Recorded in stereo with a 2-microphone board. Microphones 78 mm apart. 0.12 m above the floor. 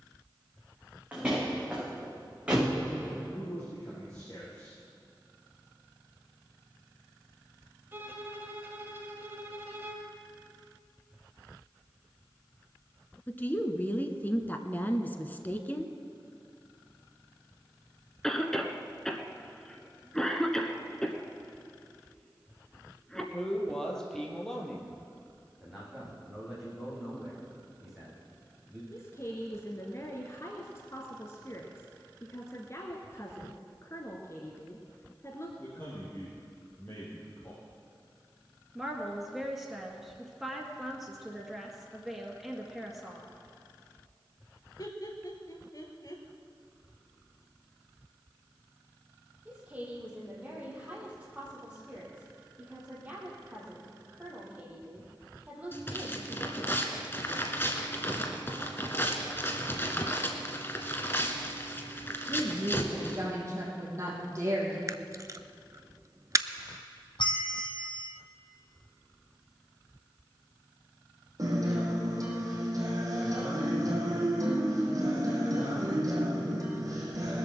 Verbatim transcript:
Food was becoming scarce. But do you really think that man was mistaken? Who was P. Maloney? Tanaka, I'll let you go nowhere, he said. You Miss Cade is in the very highest possible spirits because her gallant cousin, Colonel Katiegreen, had looked. The coming evening may be recalled. Marvel was very stylish, with five flounces to her dress, a veil, and a parasol. Miss Katie was in the very highest possible spirits because her gallant cousin, Colonel Katiegreen, had looked in to the He knew that Johnny Turner would not dare him.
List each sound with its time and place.
1.1 s a door slam: 15° right (ahead or behind), 6 m
3.3 s a man speaking: 15° left (ahead or behind), 6 m
7.9 s a violin: 25° right (ahead or behind), 2 m
13.3 s a woman speaking: 20° left (ahead or behind), 1.1 m
18.2 s a cough: 5° left (ahead or behind), 1.1 m
23.3 s a man speaking: 5° left (ahead or behind), 3.5 m
25.6 s a man speaking: 5° right (ahead or behind), 7.5 m
28.9 s a woman speaking: 35° left (ahead or behind), 1.5 m
35.6 s a man speaking: 20° left (ahead or behind), 4.5 m
38.8 s a woman speaking: 5° right (ahead or behind), 1.8 m
44.8 s laughter: 45° left (ahead or behind), 2.5 m
49.5 s a woman speaking: 20° right (ahead or behind), 4.5 m
55.7 s tearing paper: 25° left (ahead or behind), 1.5 m
62.3 s a woman speaking: 35° right (ahead or behind), 4.5 m
64.9 s a camera shutter: 45° right (ahead or behind), 0.6 m
67.2 s a bell: 70° left (ahead or behind), 1.3 m
71.4 s a guitar: 45° right (ahead or behind), 3.5 m